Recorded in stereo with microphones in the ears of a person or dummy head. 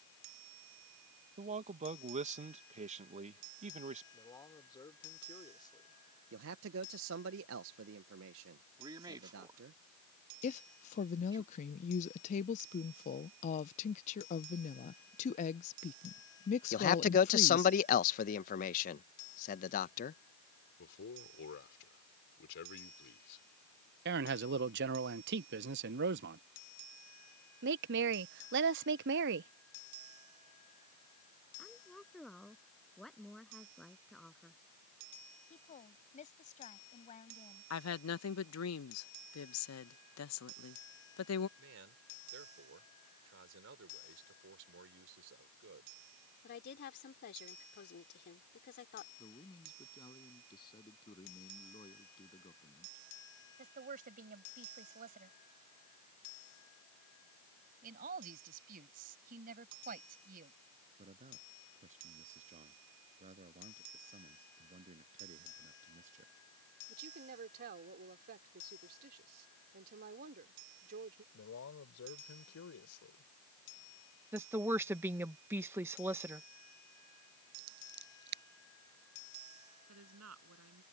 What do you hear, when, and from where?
1.4 s a man speaking: 40° right (ahead or behind)
4.1 s a man speaking: 20° left (ahead or behind)
6.3 s a man speaking: 70° right (ahead or behind)
8.8 s a man speaking: 25° right (ahead or behind)
10.4 s a woman speaking: 45° left (ahead or behind)
16.7 s a man speaking: 45° left (ahead or behind)
20.8 s a man speaking: 65° left (ahead or behind)
24.1 s a man speaking: 60° right (ahead or behind)
27.6 s a woman speaking: 60° right (ahead or behind)
31.6 s a woman speaking: centre (ahead or behind)
35.5 s a woman speaking: 35° left (ahead or behind)
37.7 s a woman speaking: 85° left
41.6 s a man speaking: 70° right (ahead or behind)
46.4 s a woman speaking: 55° left (ahead or behind)
49.2 s a man speaking: 25° left (ahead or behind)
53.6 s a woman speaking: 50° right (ahead or behind)
57.8 s a woman speaking: 50° right (ahead or behind)
61.0 s a man speaking: 40° right (ahead or behind)
66.9 s a woman speaking: 55° right (ahead or behind)
71.3 s a man speaking: 75° left (ahead or behind)
74.3 s a woman speaking: 10° right (ahead or behind)
77.6 s scissors: 60° right (ahead or behind)
79.9 s a woman speaking: 90° right